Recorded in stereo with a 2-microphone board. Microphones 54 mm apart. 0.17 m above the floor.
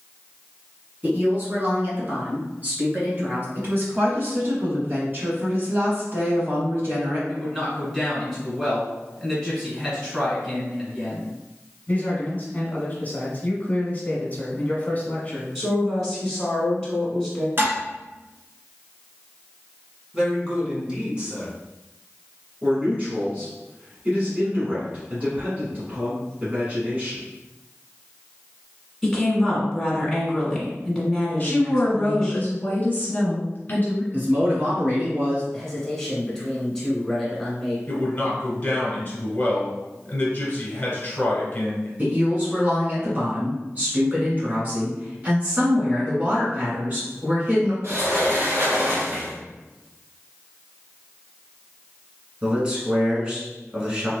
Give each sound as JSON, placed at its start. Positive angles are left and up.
{"t": 1.0, "sound": "a woman speaking", "side_deg": -40, "distance_m": 1.6}
{"t": 3.5, "sound": "a woman speaking", "side_deg": -45, "distance_m": 1.8}
{"t": 7.3, "sound": "a man speaking", "side_deg": -10, "distance_m": 2.0}
{"t": 11.9, "sound": "a man speaking", "side_deg": 30, "distance_m": 1.1}
{"t": 15.6, "sound": "a woman speaking", "side_deg": -5, "distance_m": 1.4}
{"t": 17.6, "sound": "dishes clattering", "side_deg": -50, "distance_m": 1.3}
{"t": 20.1, "sound": "a man speaking", "side_deg": -20, "distance_m": 1.6}
{"t": 22.6, "sound": "a man speaking", "side_deg": -30, "distance_m": 1.7}
{"t": 29.0, "sound": "a woman speaking", "side_deg": -5, "distance_m": 1.3}
{"t": 31.4, "sound": "a woman speaking", "side_deg": 35, "distance_m": 1.7}
{"t": 34.1, "sound": "a man speaking", "side_deg": -35, "distance_m": 1.4}
{"t": 35.5, "sound": "a man speaking", "side_deg": 0, "distance_m": 1.7}
{"t": 37.9, "sound": "a man speaking", "side_deg": 25, "distance_m": 1.3}
{"t": 42.0, "sound": "a woman speaking", "side_deg": -30, "distance_m": 1.9}
{"t": 47.8, "sound": "a sliding door", "side_deg": -55, "distance_m": 1.4}
{"t": 52.4, "sound": "a man speaking", "side_deg": -20, "distance_m": 1.5}